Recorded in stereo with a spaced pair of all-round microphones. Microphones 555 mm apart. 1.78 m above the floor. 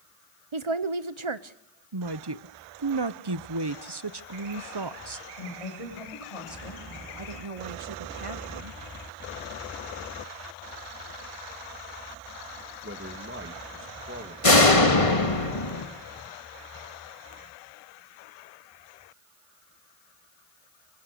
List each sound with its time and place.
0.5 s a woman speaking: 60° right (ahead or behind), 0.9 m
1.9 s a woman speaking: 45° right (ahead or behind), 0.8 m
5.4 s a woman speaking: 80° left, 7.5 m
7.2 s a woman speaking: 70° right (ahead or behind), 2.0 m
12.8 s a man speaking: 20° right (ahead or behind), 2 m
14.4 s a door slam: 70° left (ahead or behind), 2.5 m